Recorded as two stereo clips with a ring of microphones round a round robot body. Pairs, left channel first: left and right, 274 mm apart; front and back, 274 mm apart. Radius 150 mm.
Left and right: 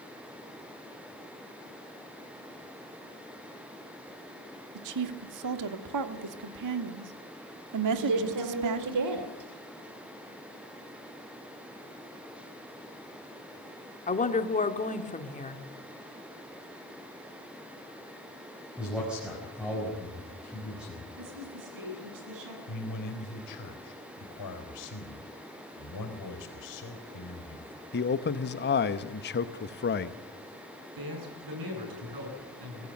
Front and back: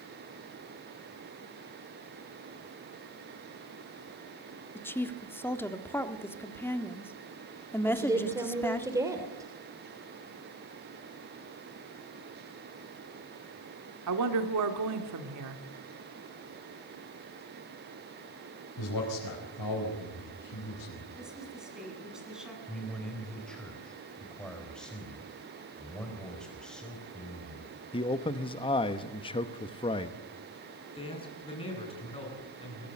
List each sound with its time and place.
4.8 s a woman speaking: 80° right, 1.6 m
7.9 s a woman speaking: 100° right, 2.5 m
14.1 s a woman speaking: 150° left, 2.5 m
18.8 s a man speaking: 5° right, 5 m
21.1 s a woman speaking: 90° right, 8 m
22.7 s a man speaking: 90° left, 4.5 m
27.9 s a man speaking: 65° left, 1.1 m
30.9 s a man speaking: 70° right, 7.5 m